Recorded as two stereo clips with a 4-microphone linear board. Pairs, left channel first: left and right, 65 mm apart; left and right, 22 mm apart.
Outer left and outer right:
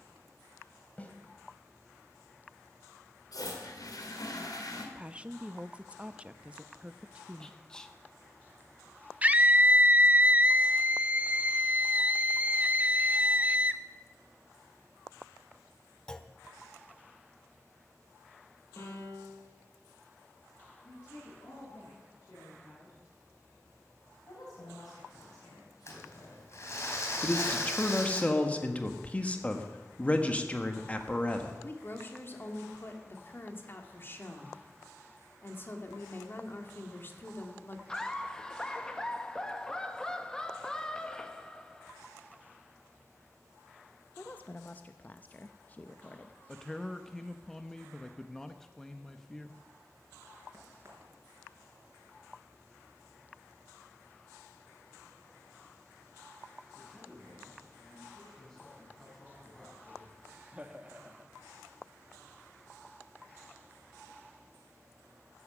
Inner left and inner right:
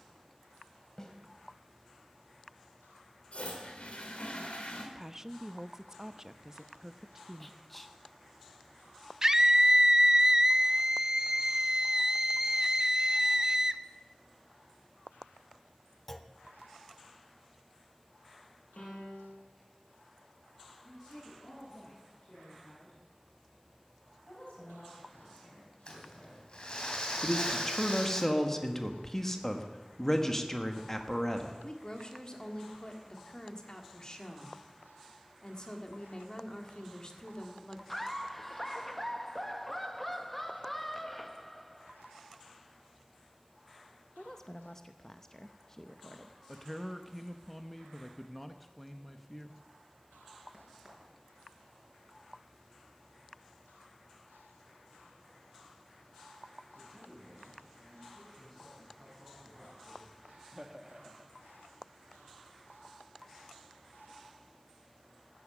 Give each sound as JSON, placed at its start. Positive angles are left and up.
{"t": 1.0, "sound": "a snare drum", "side_deg": 25, "distance_m": 2.0}
{"t": 3.3, "sound": "a toilet flushing", "side_deg": 80, "distance_m": 2.5}
{"t": 5.0, "sound": "a woman speaking", "side_deg": -20, "distance_m": 0.5}
{"t": 7.4, "sound": "whispering", "side_deg": 10, "distance_m": 0.7}
{"t": 9.2, "sound": "a scream", "side_deg": -25, "distance_m": 0.8}
{"t": 16.1, "sound": "a clunk", "side_deg": 10, "distance_m": 0.9}
{"t": 18.8, "sound": "a piano", "side_deg": 40, "distance_m": 4.5}
{"t": 20.8, "sound": "a woman speaking", "side_deg": 70, "distance_m": 9.0}
{"t": 24.3, "sound": "a woman speaking", "side_deg": 85, "distance_m": 4.5}
{"t": 25.9, "sound": "crumpling", "side_deg": 50, "distance_m": 3.0}
{"t": 27.2, "sound": "a man speaking", "side_deg": 20, "distance_m": 1.4}
{"t": 31.6, "sound": "a woman speaking", "side_deg": 35, "distance_m": 1.7}
{"t": 37.9, "sound": "laughter", "side_deg": 10, "distance_m": 1.1}
{"t": 44.2, "sound": "a woman speaking", "side_deg": 25, "distance_m": 0.6}
{"t": 46.5, "sound": "a man speaking", "side_deg": 5, "distance_m": 0.7}
{"t": 50.5, "sound": "a crack", "side_deg": -45, "distance_m": 4.0}
{"t": 56.8, "sound": "a man speaking", "side_deg": 10, "distance_m": 7.0}
{"t": 60.3, "sound": "laughter", "side_deg": -20, "distance_m": 1.1}